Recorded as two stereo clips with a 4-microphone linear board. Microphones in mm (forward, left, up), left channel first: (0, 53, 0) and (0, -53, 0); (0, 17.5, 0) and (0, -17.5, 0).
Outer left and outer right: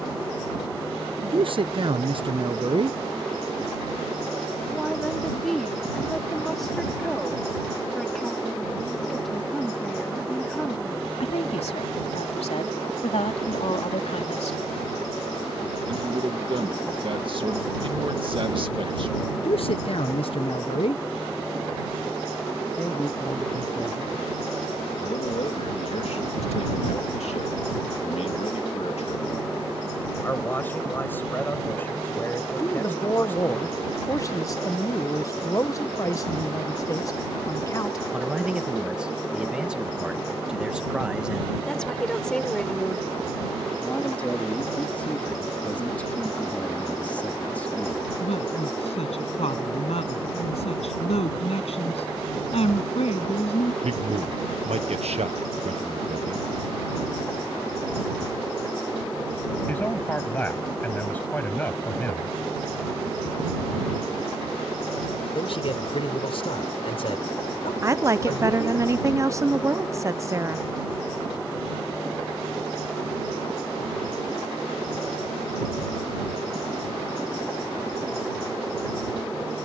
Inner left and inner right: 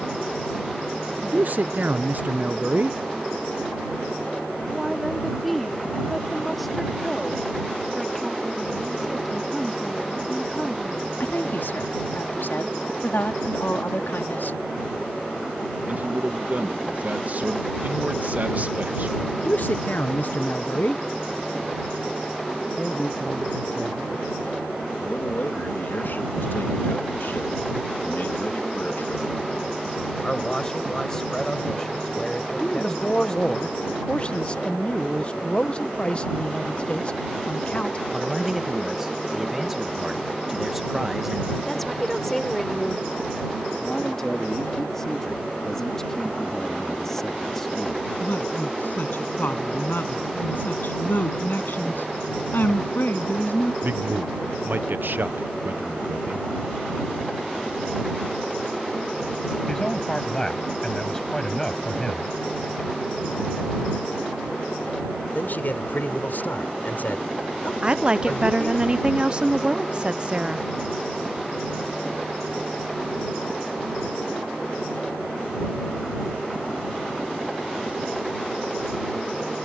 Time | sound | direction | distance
1.2 | a man speaking | 55° right (ahead or behind) | ?
4.7 | a woman speaking | 5° left (ahead or behind) | ?
11.2 | a woman speaking | 80° left | ?
15.9 | a man speaking | 55° right (ahead or behind) | ?
19.4 | a man speaking | 60° left (ahead or behind) | ?
22.8 | a man speaking | 15° left (ahead or behind) | ?
25.0 | a man speaking | 85° left | ?
30.2 | a man speaking | 20° left (ahead or behind) | ?
32.6 | a man speaking | 30° left (ahead or behind) | ?
38.1 | a man speaking | 10° right (ahead or behind) | ?
41.7 | a woman speaking | 5° left (ahead or behind) | ?
43.8 | a man speaking | 15° left (ahead or behind) | ?
48.2 | a woman speaking | 70° left (ahead or behind) | ?
53.8 | a man speaking | 80° right | ?
59.7 | a man speaking | 15° left (ahead or behind) | ?
65.3 | a man speaking | 60° left (ahead or behind) | ?
67.8 | a woman speaking | 30° right (ahead or behind) | ?